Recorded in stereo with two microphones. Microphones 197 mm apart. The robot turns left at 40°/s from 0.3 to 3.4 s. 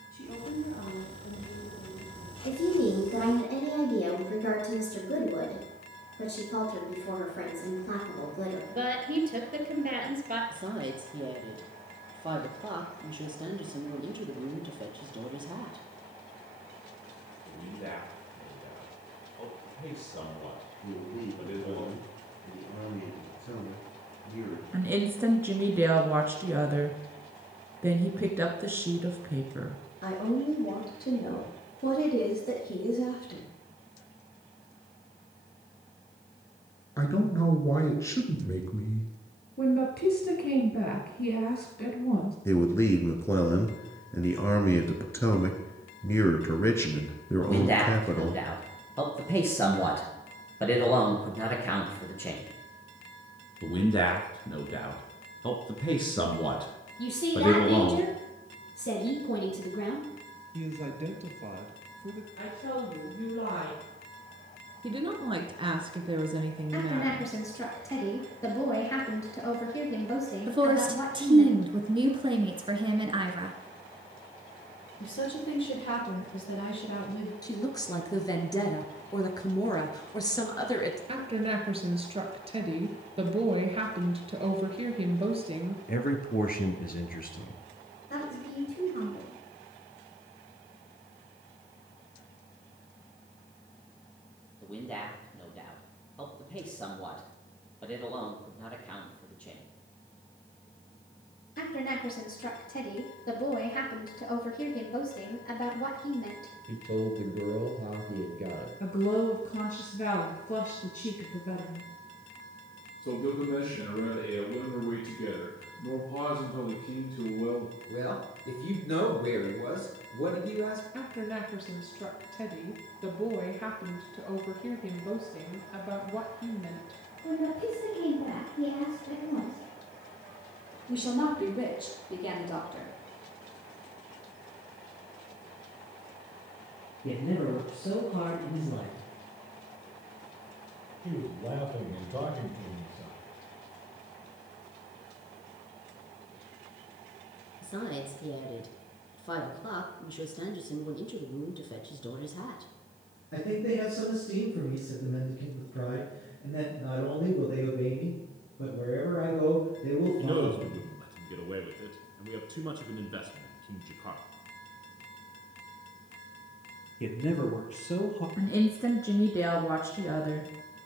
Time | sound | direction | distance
0.1 | a woman speaking | 135° left | 3.5 m
2.4 | a woman speaking | 95° left | 4.5 m
8.7 | a woman speaking | 40° right (ahead or behind) | 2 m
10.5 | a woman speaking | 20° right (ahead or behind) | 2.0 m
17.5 | a man speaking | 30° left (ahead or behind) | 4 m
20.8 | a man speaking | 75° left (ahead or behind) | 6 m
24.7 | a woman speaking | 10° right (ahead or behind) | 1.4 m
30.0 | a woman speaking | 45° left (ahead or behind) | 4 m
37.0 | a man speaking | 15° left (ahead or behind) | 1.6 m
39.6 | a woman speaking | 50° left (ahead or behind) | 2 m
42.5 | a man speaking | 10° left (ahead or behind) | 1.2 m
47.4 | a man speaking | 10° left (ahead or behind) | 2.5 m
53.6 | a man speaking | 20° left (ahead or behind) | 1.3 m
57.0 | a woman speaking | 50° left (ahead or behind) | 3 m
60.5 | a man speaking | 35° right (ahead or behind) | 1.4 m
62.4 | a woman speaking | 55° left (ahead or behind) | 5 m
64.8 | a woman speaking | 25° right (ahead or behind) | 1.2 m
66.7 | a woman speaking | 15° left (ahead or behind) | 2 m
70.5 | a woman speaking | 25° right (ahead or behind) | 1.2 m
75.0 | a woman speaking | 60° left (ahead or behind) | 3.5 m
77.4 | a woman speaking | 15° left (ahead or behind) | 1.4 m
81.1 | a woman speaking | 30° right (ahead or behind) | 1.6 m
85.9 | a man speaking | 45° left (ahead or behind) | 1.5 m
88.1 | a woman speaking | 50° left (ahead or behind) | 4.5 m
94.6 | a man speaking | 5° left (ahead or behind) | 3 m
101.6 | a woman speaking | 45° left (ahead or behind) | 4 m
106.7 | a man speaking | 50° right (ahead or behind) | 2 m
108.8 | a woman speaking | 35° left (ahead or behind) | 1.5 m
113.0 | a man speaking | 50° left (ahead or behind) | 3 m
117.9 | a man speaking | 65° left (ahead or behind) | 4.5 m
120.9 | a woman speaking | centre (ahead or behind) | 1.9 m
127.2 | a woman speaking | 60° left (ahead or behind) | 5 m
130.9 | a woman speaking | 20° left (ahead or behind) | 3.5 m
137.0 | a man speaking | 70° left (ahead or behind) | 5 m
141.0 | a man speaking | 10° right (ahead or behind) | 2.5 m
147.6 | a woman speaking | 20° left (ahead or behind) | 1.6 m
153.3 | a man speaking | 75° left (ahead or behind) | 5.5 m
160.2 | a man speaking | 20° right (ahead or behind) | 1.1 m
167.0 | a man speaking | 35° left (ahead or behind) | 2.0 m
168.4 | a woman speaking | 15° left (ahead or behind) | 1.1 m